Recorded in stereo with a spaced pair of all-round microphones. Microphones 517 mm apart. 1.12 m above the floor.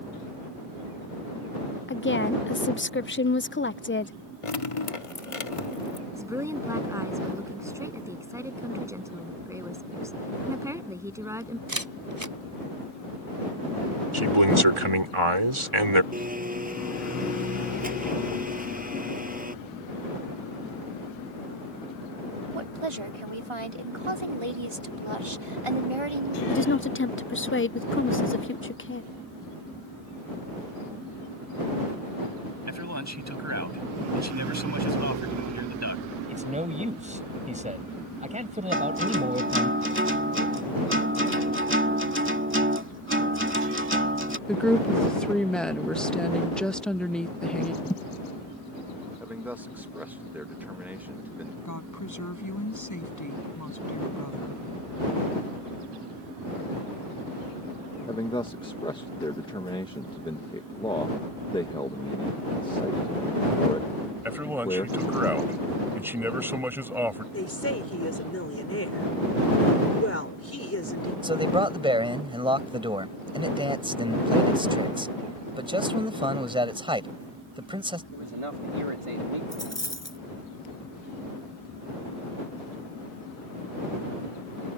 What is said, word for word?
Again, a subscription was collected. His brilliant black eyes were looking straight at the excited country gentleman with grey whiskers, and apparently he derived... She blinks her cunning eyes, and they're... What pleasure can we find in causing ladies to blush, and then meriting... It does not attempt to persuade with promises of future care. After lunch, he took her out, and she never so much as offered to go near the duck. It's no use, he said. I can't fiddle about any more with them. The group of the three men were standing just underneath the hanging. Having thus expressed their determination to finish. God preserve you in safety, most dear brother. Having thus expressed their determination to vindicate the law, they held a meeting in sight for it. After lunch, he took her out, and she never so much as offered. They say he is a millionaire. Well, he is indeed. So they brought the bear in and locked the door, and it danced and played its tricks. But just when the fun was at its height, the princess was enough to irritate me.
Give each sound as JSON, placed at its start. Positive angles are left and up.
{"t": 1.9, "sound": "a woman speaking", "side_deg": 25}
{"t": 4.4, "sound": "dripping", "side_deg": 80}
{"t": 6.1, "sound": "a woman speaking", "side_deg": -5}
{"t": 11.7, "sound": "a camera shutter", "side_deg": -35}
{"t": 14.1, "sound": "a man speaking", "side_deg": -70}
{"t": 16.1, "sound": "a blender", "side_deg": -15}
{"t": 22.6, "sound": "a woman speaking", "side_deg": -80}
{"t": 26.5, "sound": "a woman speaking", "side_deg": 25}
{"t": 32.7, "sound": "a man speaking", "side_deg": -30}
{"t": 36.3, "sound": "a man speaking", "side_deg": -15}
{"t": 38.7, "sound": "a guitar", "side_deg": -25}
{"t": 44.5, "sound": "a woman speaking", "side_deg": 0}
{"t": 47.8, "sound": "a thud", "side_deg": 10}
{"t": 49.2, "sound": "a man speaking", "side_deg": -5}
{"t": 51.6, "sound": "a woman speaking", "side_deg": 35}
{"t": 58.1, "sound": "a man speaking", "side_deg": 10}
{"t": 64.2, "sound": "a man speaking", "side_deg": -5}
{"t": 67.3, "sound": "a woman speaking", "side_deg": 25}
{"t": 71.2, "sound": "a man speaking", "side_deg": -10}
{"t": 78.1, "sound": "a man speaking", "side_deg": -75}
{"t": 79.5, "sound": "a dropped coin", "side_deg": 30}